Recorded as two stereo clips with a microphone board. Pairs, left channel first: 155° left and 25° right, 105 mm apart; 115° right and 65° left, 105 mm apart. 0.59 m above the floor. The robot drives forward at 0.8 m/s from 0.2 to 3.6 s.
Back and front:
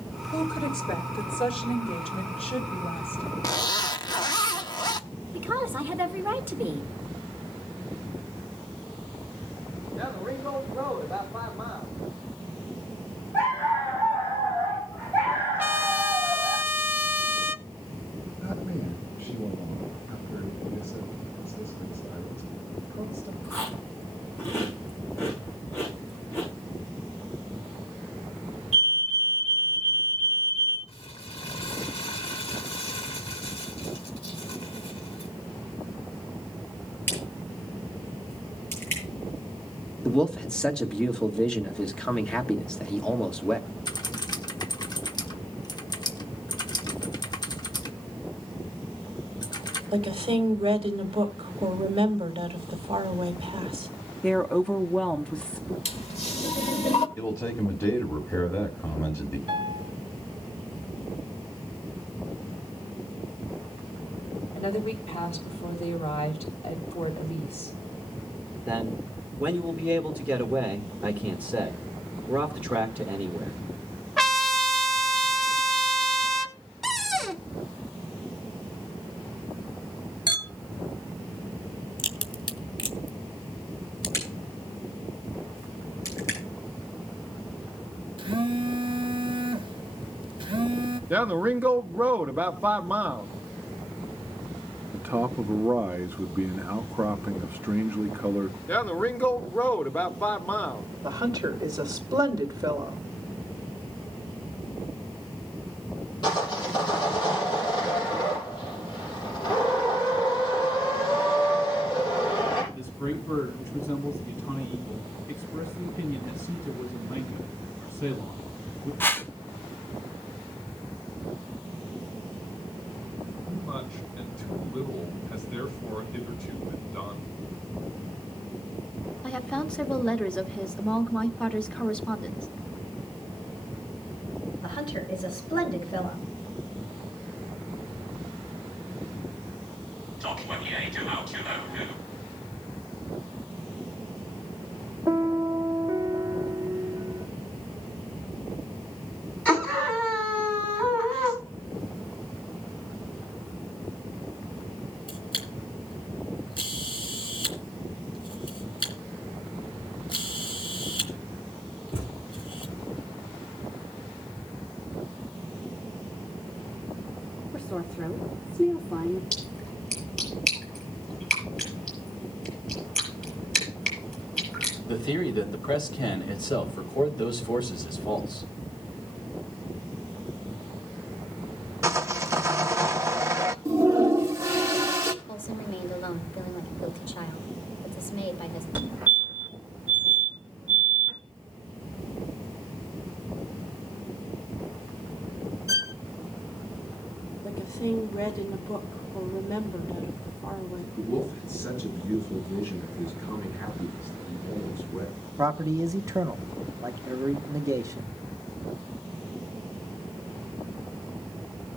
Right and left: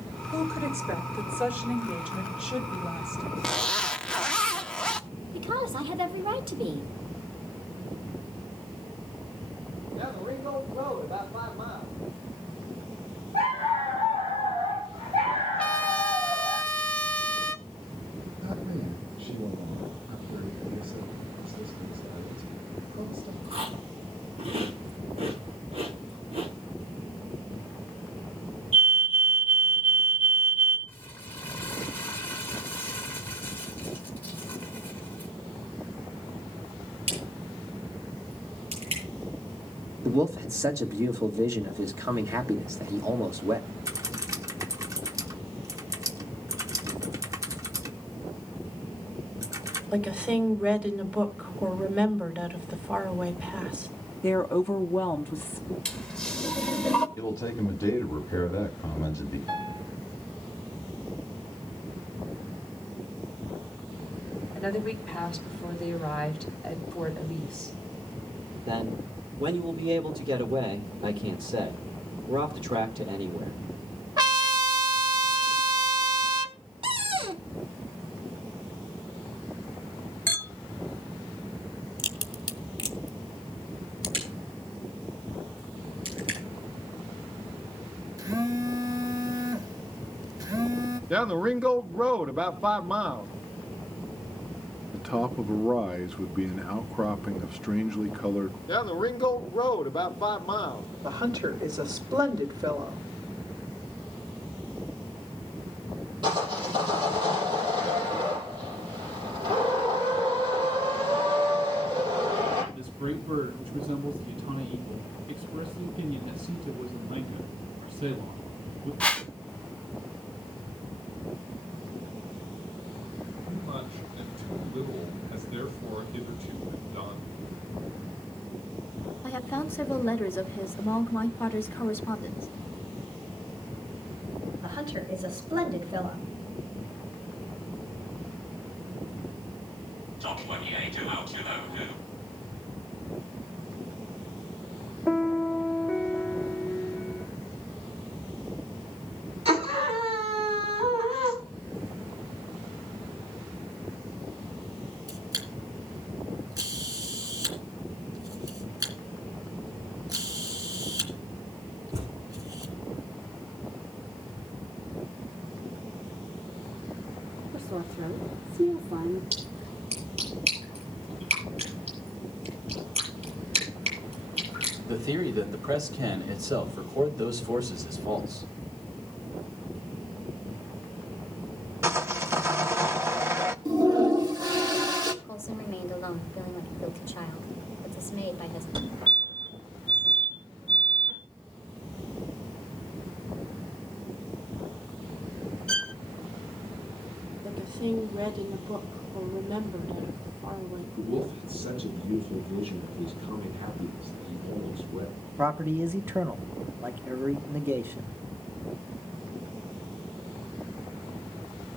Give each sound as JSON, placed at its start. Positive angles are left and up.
{"t": 0.3, "sound": "a woman speaking", "azimuth_deg": 120, "distance_m": 2.5}
{"t": 3.4, "sound": "a zipper", "azimuth_deg": 170, "distance_m": 0.6}
{"t": 5.3, "sound": "a woman speaking", "azimuth_deg": 45, "distance_m": 1.9}
{"t": 9.9, "sound": "a man speaking", "azimuth_deg": 70, "distance_m": 4.5}
{"t": 13.3, "sound": "a dog barking", "azimuth_deg": 85, "distance_m": 7.5}
{"t": 15.6, "sound": "a trumpet", "azimuth_deg": -60, "distance_m": 0.7}
{"t": 18.4, "sound": "a man speaking", "azimuth_deg": 90, "distance_m": 3.5}
{"t": 23.4, "sound": "chewing", "azimuth_deg": 90, "distance_m": 9.0}
{"t": 28.7, "sound": "a fire alarm", "azimuth_deg": 70, "distance_m": 4.5}
{"t": 30.9, "sound": "crumpling", "azimuth_deg": 180, "distance_m": 3.0}
{"t": 37.1, "sound": "a crack", "azimuth_deg": 90, "distance_m": 8.0}
{"t": 40.0, "sound": "a man speaking", "azimuth_deg": 85, "distance_m": 1.2}
{"t": 43.9, "sound": "typing on a keyboard", "azimuth_deg": 120, "distance_m": 1.0}
{"t": 49.9, "sound": "a woman speaking", "azimuth_deg": -10, "distance_m": 1.8}
{"t": 54.2, "sound": "a woman speaking", "azimuth_deg": -135, "distance_m": 0.7}
{"t": 55.9, "sound": "a toilet flushing", "azimuth_deg": 165, "distance_m": 1.2}
{"t": 57.2, "sound": "a man speaking", "azimuth_deg": -155, "distance_m": 1.6}
{"t": 59.5, "sound": "a piano", "azimuth_deg": 20, "distance_m": 1.9}
{"t": 64.5, "sound": "a woman speaking", "azimuth_deg": 165, "distance_m": 3.5}
{"t": 68.7, "sound": "a man speaking", "azimuth_deg": 50, "distance_m": 1.5}
{"t": 74.2, "sound": "a trumpet", "azimuth_deg": 75, "distance_m": 1.1}
{"t": 76.8, "sound": "a cupboard door", "azimuth_deg": 70, "distance_m": 1.0}
{"t": 80.3, "sound": "a clink", "azimuth_deg": -50, "distance_m": 0.9}
{"t": 82.0, "sound": "a crack", "azimuth_deg": -160, "distance_m": 1.2}
{"t": 84.1, "sound": "a crack", "azimuth_deg": 100, "distance_m": 6.5}
{"t": 88.2, "sound": "a phone buzzing", "azimuth_deg": 15, "distance_m": 0.6}
{"t": 91.1, "sound": "a man speaking", "azimuth_deg": 10, "distance_m": 0.6}
{"t": 94.9, "sound": "a man speaking", "azimuth_deg": -10, "distance_m": 0.5}
{"t": 98.7, "sound": "a man speaking", "azimuth_deg": -135, "distance_m": 0.9}
{"t": 101.0, "sound": "a woman speaking", "azimuth_deg": 25, "distance_m": 2.0}
{"t": 106.2, "sound": "sawing", "azimuth_deg": 110, "distance_m": 8.0}
{"t": 112.7, "sound": "a man speaking", "azimuth_deg": 95, "distance_m": 5.0}
{"t": 119.0, "sound": "a whoosh", "azimuth_deg": -170, "distance_m": 0.6}
{"t": 123.5, "sound": "a man speaking", "azimuth_deg": 80, "distance_m": 6.5}
{"t": 129.2, "sound": "a woman speaking", "azimuth_deg": -140, "distance_m": 1.1}
{"t": 134.6, "sound": "a woman speaking", "azimuth_deg": 115, "distance_m": 6.5}
{"t": 140.2, "sound": "whispering", "azimuth_deg": 70, "distance_m": 4.5}
{"t": 145.1, "sound": "a piano", "azimuth_deg": -25, "distance_m": 0.8}
{"t": 149.4, "sound": "a scream", "azimuth_deg": 80, "distance_m": 5.5}
{"t": 155.1, "sound": "a camera shutter", "azimuth_deg": 120, "distance_m": 2.5}
{"t": 161.9, "sound": "a thud", "azimuth_deg": 125, "distance_m": 6.5}
{"t": 167.5, "sound": "a woman speaking", "azimuth_deg": 80, "distance_m": 1.2}
{"t": 169.3, "sound": "a splash", "azimuth_deg": 75, "distance_m": 6.5}
{"t": 174.9, "sound": "a man speaking", "azimuth_deg": 120, "distance_m": 3.0}
{"t": 181.8, "sound": "sawing", "azimuth_deg": 20, "distance_m": 0.8}
{"t": 183.7, "sound": "a toilet flushing", "azimuth_deg": 30, "distance_m": 1.5}
{"t": 185.2, "sound": "a woman speaking", "azimuth_deg": -175, "distance_m": 2.0}
{"t": 188.8, "sound": "a fire alarm", "azimuth_deg": 50, "distance_m": 3.0}
{"t": 195.7, "sound": "a violin", "azimuth_deg": -40, "distance_m": 0.6}
{"t": 197.4, "sound": "a woman speaking", "azimuth_deg": 105, "distance_m": 2.5}
{"t": 201.0, "sound": "a man speaking", "azimuth_deg": 90, "distance_m": 7.0}
{"t": 205.4, "sound": "a man speaking", "azimuth_deg": 15, "distance_m": 0.9}